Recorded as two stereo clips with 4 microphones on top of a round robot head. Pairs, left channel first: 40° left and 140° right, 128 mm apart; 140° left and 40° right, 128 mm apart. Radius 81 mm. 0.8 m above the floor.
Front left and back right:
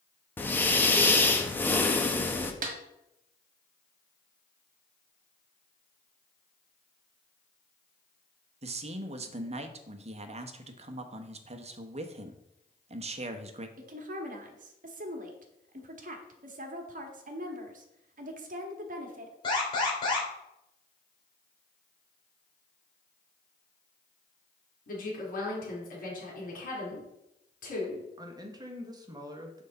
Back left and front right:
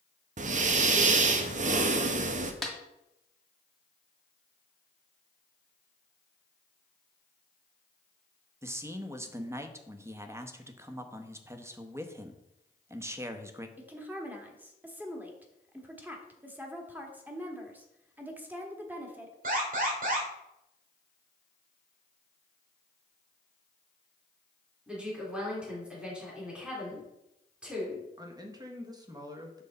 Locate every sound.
0.4 s breathing: 35° right, 0.8 m
2.6 s a snare drum: 135° right, 1.4 m
8.6 s a man speaking: 110° right, 0.9 m
13.8 s a woman speaking: 120° right, 1.3 m
19.4 s an alarm: 15° right, 2.5 m
24.9 s a woman speaking: 40° left, 2.5 m
28.2 s a woman speaking: 90° right, 1.2 m